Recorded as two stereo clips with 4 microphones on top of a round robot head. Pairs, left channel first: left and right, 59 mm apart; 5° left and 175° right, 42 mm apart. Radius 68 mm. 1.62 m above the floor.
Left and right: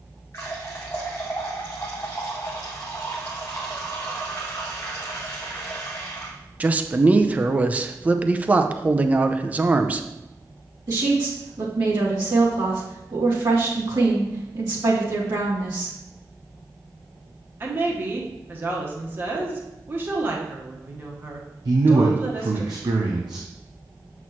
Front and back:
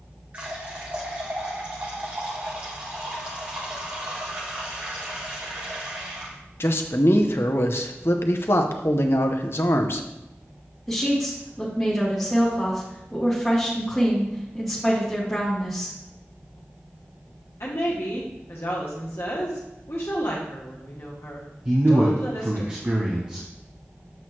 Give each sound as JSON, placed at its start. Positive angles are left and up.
{"t": 0.3, "sound": "a running tap", "azimuth_deg": 145, "distance_m": 0.9}
{"t": 6.6, "sound": "a man speaking", "azimuth_deg": -25, "distance_m": 0.7}
{"t": 10.9, "sound": "a woman speaking", "azimuth_deg": -80, "distance_m": 2.5}
{"t": 17.6, "sound": "a woman speaking", "azimuth_deg": -35, "distance_m": 1.4}
{"t": 21.6, "sound": "a man speaking", "azimuth_deg": -105, "distance_m": 0.8}